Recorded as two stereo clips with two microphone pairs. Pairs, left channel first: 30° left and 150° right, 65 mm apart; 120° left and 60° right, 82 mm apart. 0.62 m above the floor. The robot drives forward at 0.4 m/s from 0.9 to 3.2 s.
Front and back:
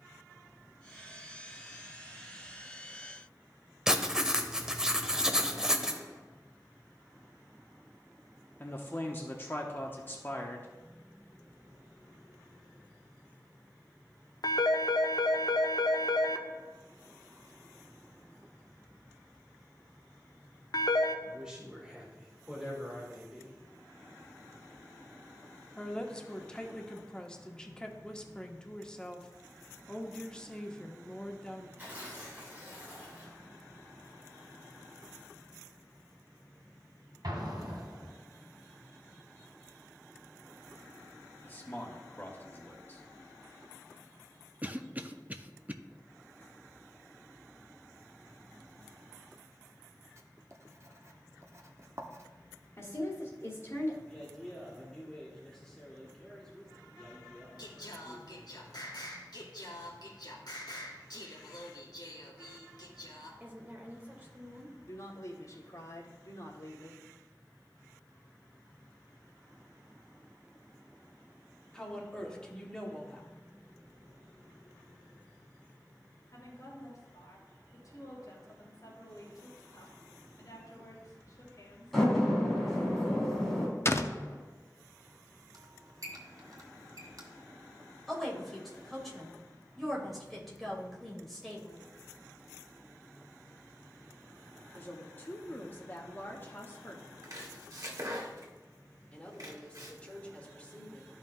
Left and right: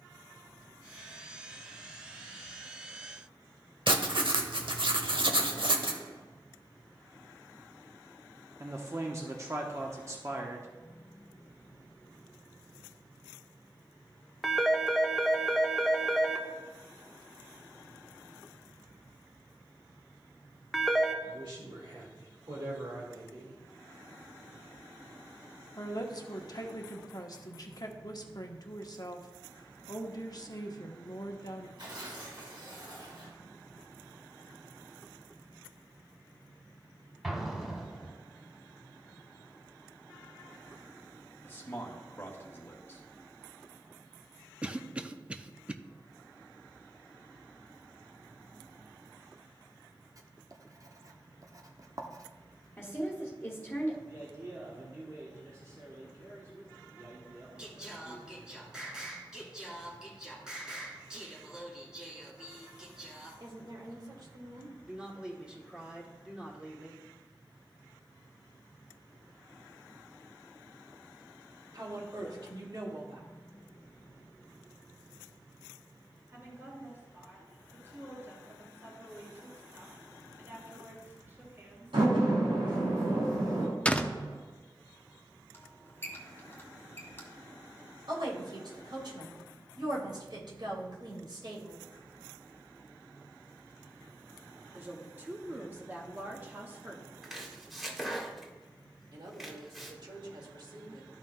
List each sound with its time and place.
3.9 s writing: 70° right, 0.8 m
8.6 s a man speaking: 15° right, 0.8 m
14.4 s a phone ringing: 35° left, 0.6 m
21.2 s a man speaking: 75° right, 1.7 m
25.8 s a woman speaking: 100° left, 0.9 m
31.8 s tearing paper: 85° right, 3.5 m
37.2 s an explosion: 145° right, 1.8 m
41.4 s a man speaking: 70° left, 1.1 m
44.6 s a cough: 120° right, 0.5 m
50.1 s writing: 105° right, 0.7 m
52.8 s a woman speaking: 50° left, 1.8 m
54.1 s a man speaking: 45° right, 1.6 m
57.6 s singing: 20° left, 2 m
63.4 s a woman speaking: 90° right, 1.8 m
64.9 s a man speaking: 15° left, 1.9 m
71.7 s a woman speaking: 45° right, 1.6 m
76.3 s a woman speaking: straight ahead, 3 m
81.9 s a door slam: 60° right, 3.5 m
83.8 s a door slam: 50° left, 0.6 m
85.5 s a squeak: straight behind, 1.6 m
88.1 s a woman speaking: 60° right, 3 m
94.7 s a woman speaking: 5° right, 0.9 m
97.2 s chopping: 145° right, 2.0 m
99.1 s a woman speaking: 40° right, 1.8 m